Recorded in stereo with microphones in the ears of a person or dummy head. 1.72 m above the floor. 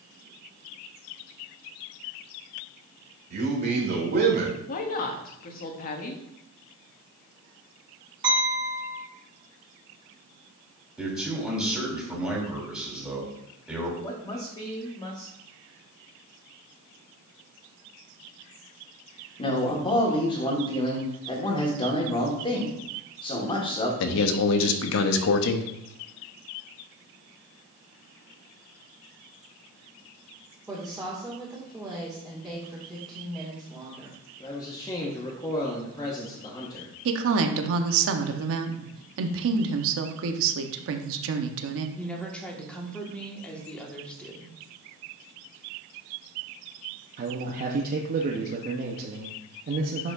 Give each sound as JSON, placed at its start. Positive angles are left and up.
{"t": 3.3, "sound": "a man speaking", "side_deg": -45, "distance_m": 2.5}
{"t": 4.7, "sound": "a woman speaking", "side_deg": 45, "distance_m": 1.0}
{"t": 8.2, "sound": "a clink", "side_deg": -25, "distance_m": 4.0}
{"t": 11.0, "sound": "a man speaking", "side_deg": -5, "distance_m": 3.0}
{"t": 14.0, "sound": "a woman speaking", "side_deg": 25, "distance_m": 1.1}
{"t": 19.4, "sound": "a man speaking", "side_deg": 25, "distance_m": 1.7}
{"t": 24.0, "sound": "a man speaking", "side_deg": 75, "distance_m": 0.9}
{"t": 30.7, "sound": "a woman speaking", "side_deg": -5, "distance_m": 2.0}
{"t": 34.4, "sound": "a man speaking", "side_deg": 25, "distance_m": 1.2}
{"t": 37.0, "sound": "a woman speaking", "side_deg": -75, "distance_m": 1.0}
{"t": 42.0, "sound": "a woman speaking", "side_deg": 5, "distance_m": 1.7}
{"t": 47.2, "sound": "a man speaking", "side_deg": -50, "distance_m": 0.9}